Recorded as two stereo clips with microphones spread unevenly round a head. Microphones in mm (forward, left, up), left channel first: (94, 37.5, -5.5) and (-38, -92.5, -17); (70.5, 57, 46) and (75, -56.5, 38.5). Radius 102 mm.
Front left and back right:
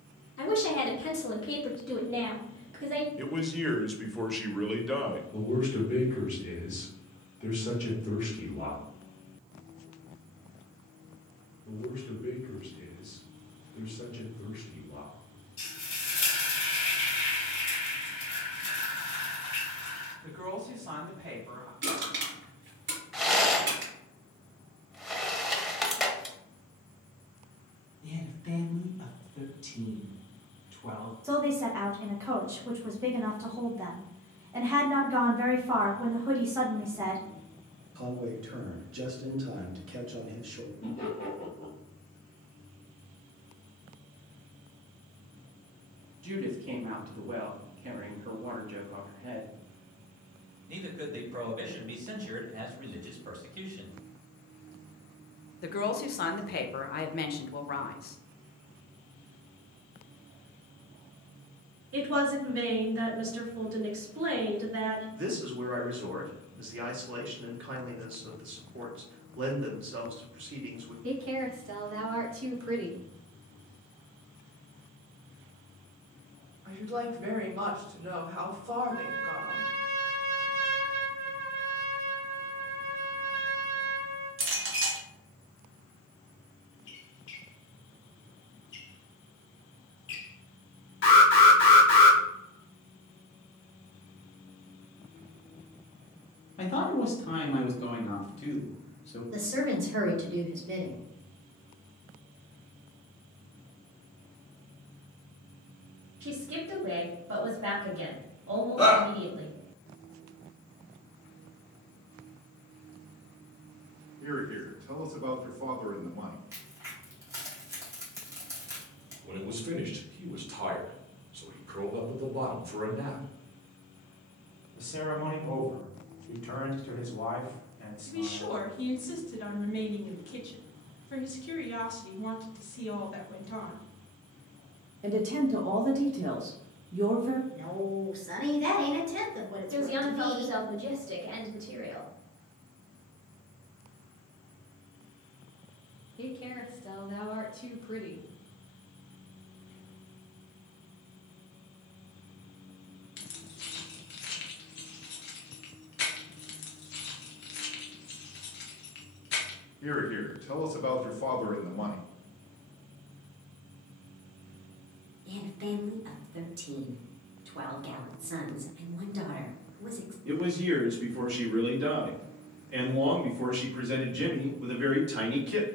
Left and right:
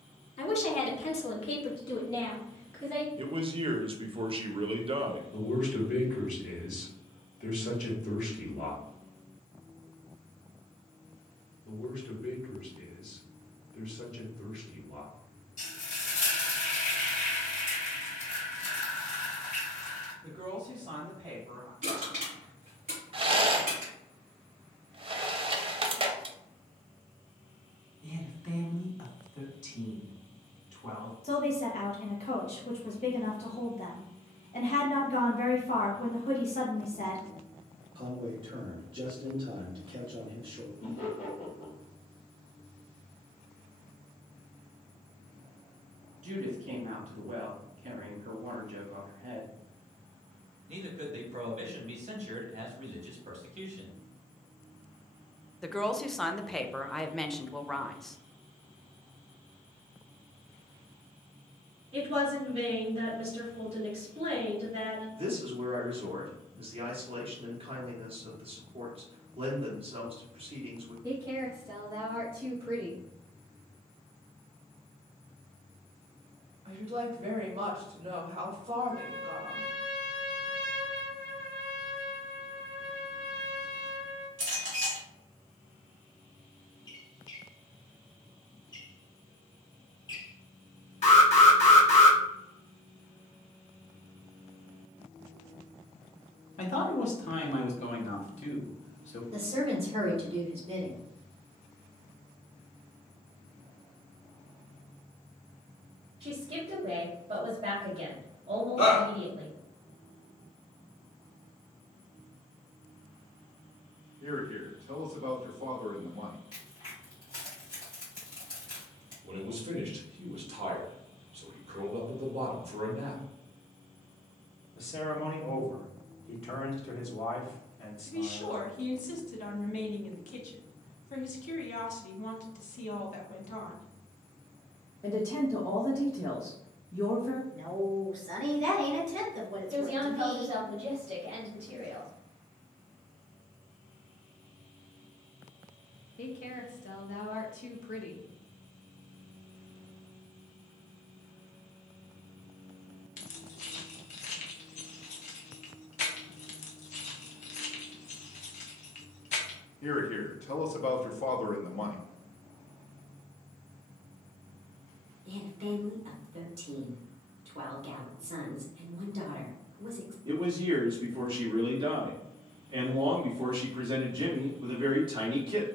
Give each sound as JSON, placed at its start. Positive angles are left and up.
{"t": 0.4, "sound": "a woman speaking", "azimuth_deg": 80, "distance_m": 1.2}
{"t": 3.2, "sound": "a man speaking", "azimuth_deg": -45, "distance_m": 0.5}
{"t": 5.3, "sound": "a man speaking", "azimuth_deg": 105, "distance_m": 1.5}
{"t": 11.7, "sound": "a man speaking", "azimuth_deg": 100, "distance_m": 1.6}
{"t": 15.6, "sound": "frying", "azimuth_deg": 110, "distance_m": 1.8}
{"t": 20.2, "sound": "a woman speaking", "azimuth_deg": -155, "distance_m": 1.7}
{"t": 21.8, "sound": "crushing", "azimuth_deg": -135, "distance_m": 1.9}
{"t": 23.1, "sound": "a rattle", "azimuth_deg": -45, "distance_m": 0.6}
{"t": 28.0, "sound": "a woman speaking", "azimuth_deg": 105, "distance_m": 1.9}
{"t": 31.2, "sound": "a woman speaking", "azimuth_deg": 145, "distance_m": 0.6}
{"t": 38.0, "sound": "a man speaking", "azimuth_deg": -140, "distance_m": 0.8}
{"t": 40.8, "sound": "laughter", "azimuth_deg": 105, "distance_m": 1.0}
{"t": 46.2, "sound": "a woman speaking", "azimuth_deg": -90, "distance_m": 1.4}
{"t": 50.7, "sound": "a man speaking", "azimuth_deg": -90, "distance_m": 1.1}
{"t": 55.6, "sound": "a woman speaking", "azimuth_deg": 5, "distance_m": 0.5}
{"t": 61.9, "sound": "a woman speaking", "azimuth_deg": -135, "distance_m": 1.8}
{"t": 65.2, "sound": "a man speaking", "azimuth_deg": -125, "distance_m": 1.0}
{"t": 71.0, "sound": "a woman speaking", "azimuth_deg": -165, "distance_m": 0.8}
{"t": 76.7, "sound": "a woman speaking", "azimuth_deg": -115, "distance_m": 1.5}
{"t": 78.9, "sound": "a trumpet", "azimuth_deg": -135, "distance_m": 1.7}
{"t": 84.4, "sound": "a clink", "azimuth_deg": -125, "distance_m": 1.1}
{"t": 86.8, "sound": "a squeak", "azimuth_deg": 40, "distance_m": 0.7}
{"t": 91.0, "sound": "an alarm", "azimuth_deg": 80, "distance_m": 1.3}
{"t": 96.6, "sound": "a man speaking", "azimuth_deg": 105, "distance_m": 0.9}
{"t": 99.3, "sound": "a woman speaking", "azimuth_deg": -125, "distance_m": 1.5}
{"t": 106.2, "sound": "a woman speaking", "azimuth_deg": -140, "distance_m": 1.2}
{"t": 108.8, "sound": "a shout", "azimuth_deg": 120, "distance_m": 1.1}
{"t": 114.2, "sound": "a man speaking", "azimuth_deg": -115, "distance_m": 1.6}
{"t": 116.5, "sound": "a crack", "azimuth_deg": 150, "distance_m": 0.9}
{"t": 119.2, "sound": "a man speaking", "azimuth_deg": -110, "distance_m": 1.2}
{"t": 124.8, "sound": "a man speaking", "azimuth_deg": 70, "distance_m": 1.1}
{"t": 128.1, "sound": "a woman speaking", "azimuth_deg": 85, "distance_m": 0.8}
{"t": 135.0, "sound": "a woman speaking", "azimuth_deg": 165, "distance_m": 0.7}
{"t": 137.5, "sound": "a woman speaking", "azimuth_deg": -95, "distance_m": 1.8}
{"t": 139.7, "sound": "a woman speaking", "azimuth_deg": -135, "distance_m": 1.8}
{"t": 146.2, "sound": "a woman speaking", "azimuth_deg": 115, "distance_m": 0.6}
{"t": 153.2, "sound": "keys jangling", "azimuth_deg": 80, "distance_m": 0.6}
{"t": 159.8, "sound": "a man speaking", "azimuth_deg": 85, "distance_m": 0.7}
{"t": 165.2, "sound": "a woman speaking", "azimuth_deg": -115, "distance_m": 1.3}
{"t": 170.2, "sound": "a man speaking", "azimuth_deg": -135, "distance_m": 0.8}